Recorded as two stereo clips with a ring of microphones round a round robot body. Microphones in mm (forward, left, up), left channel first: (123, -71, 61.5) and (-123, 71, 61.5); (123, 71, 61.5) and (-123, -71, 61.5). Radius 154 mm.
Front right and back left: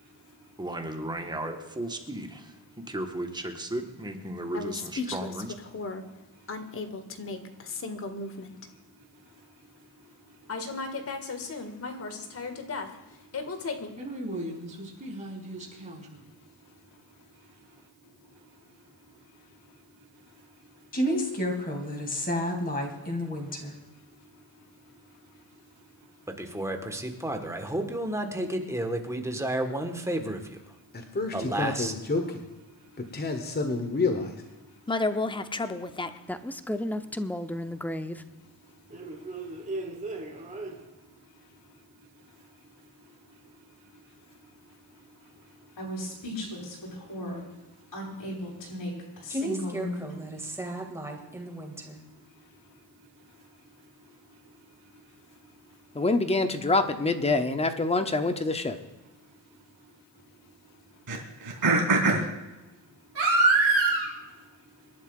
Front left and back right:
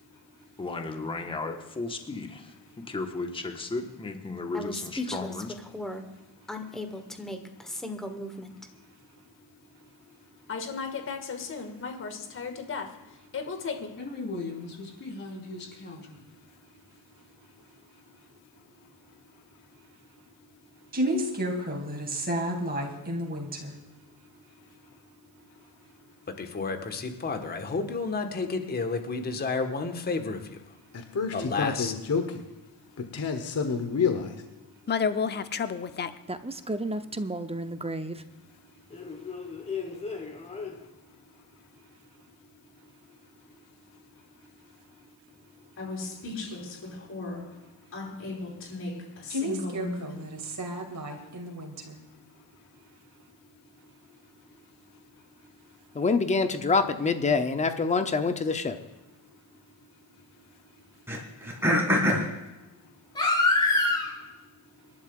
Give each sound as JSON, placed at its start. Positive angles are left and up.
{"t": 0.6, "sound": "a man speaking", "azimuth_deg": 85, "distance_m": 1.6}
{"t": 4.5, "sound": "a woman speaking", "azimuth_deg": -60, "distance_m": 1.6}
{"t": 10.5, "sound": "a woman speaking", "azimuth_deg": -5, "distance_m": 2.0}
{"t": 14.0, "sound": "a woman speaking", "azimuth_deg": 85, "distance_m": 4.5}
{"t": 20.9, "sound": "a woman speaking", "azimuth_deg": -90, "distance_m": 3.0}
{"t": 26.3, "sound": "a man speaking", "azimuth_deg": 75, "distance_m": 1.7}
{"t": 30.9, "sound": "a man speaking", "azimuth_deg": 20, "distance_m": 1.5}
{"t": 34.9, "sound": "a woman speaking", "azimuth_deg": 30, "distance_m": 0.8}
{"t": 36.3, "sound": "a woman speaking", "azimuth_deg": -110, "distance_m": 0.7}
{"t": 38.9, "sound": "a man speaking", "azimuth_deg": 90, "distance_m": 1.6}
{"t": 45.8, "sound": "a woman speaking", "azimuth_deg": -15, "distance_m": 9.0}
{"t": 49.3, "sound": "a woman speaking", "azimuth_deg": -130, "distance_m": 2.5}
{"t": 56.0, "sound": "a man speaking", "azimuth_deg": 5, "distance_m": 1.1}
{"t": 61.1, "sound": "throat clearing", "azimuth_deg": 130, "distance_m": 3.0}
{"t": 63.1, "sound": "a baby crying", "azimuth_deg": 105, "distance_m": 5.0}